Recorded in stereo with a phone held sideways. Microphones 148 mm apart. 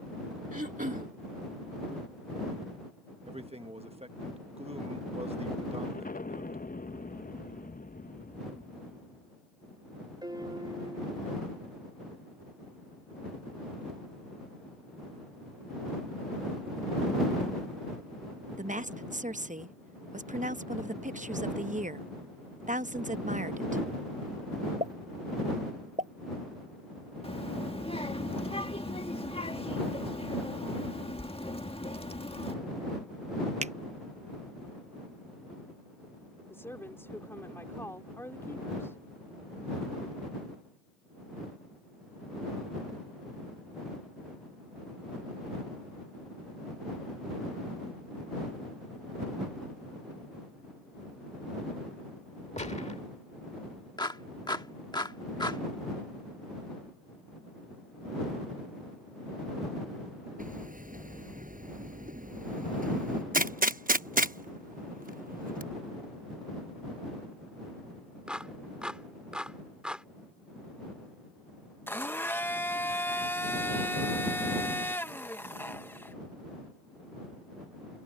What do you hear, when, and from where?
0.5 s throat clearing: 65° right (ahead or behind)
3.3 s a man speaking: 45° right (ahead or behind)
5.8 s an explosion: 75° left (ahead or behind)
10.2 s a piano: 30° right (ahead or behind)
18.6 s a woman speaking: 60° right (ahead or behind)
24.8 s a pop: 55° right (ahead or behind)
27.2 s a child speaking: 40° left (ahead or behind)
33.6 s a finger snap: 55° right (ahead or behind)
36.5 s a woman speaking: 15° left (ahead or behind)
52.6 s a gunshot: 50° left (ahead or behind)
54.0 s a clap: 30° left (ahead or behind)
60.4 s hammering: 70° right (ahead or behind)
63.3 s a gunshot: 75° right (ahead or behind)
68.3 s a clap: 5° right (ahead or behind)
71.9 s a blender: 15° left (ahead or behind)